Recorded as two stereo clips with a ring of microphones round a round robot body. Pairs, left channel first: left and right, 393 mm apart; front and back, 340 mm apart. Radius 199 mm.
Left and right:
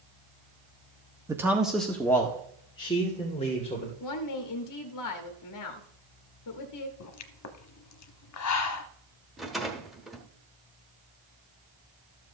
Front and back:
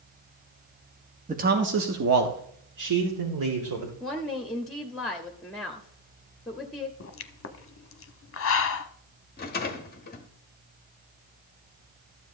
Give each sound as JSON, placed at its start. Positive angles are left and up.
{"t": 1.3, "sound": "a man speaking", "azimuth_deg": -160, "distance_m": 0.8}
{"t": 4.0, "sound": "a woman speaking", "azimuth_deg": 90, "distance_m": 1.2}
{"t": 7.0, "sound": "a pop", "azimuth_deg": 45, "distance_m": 0.9}
{"t": 9.4, "sound": "a rattle", "azimuth_deg": 0, "distance_m": 1.1}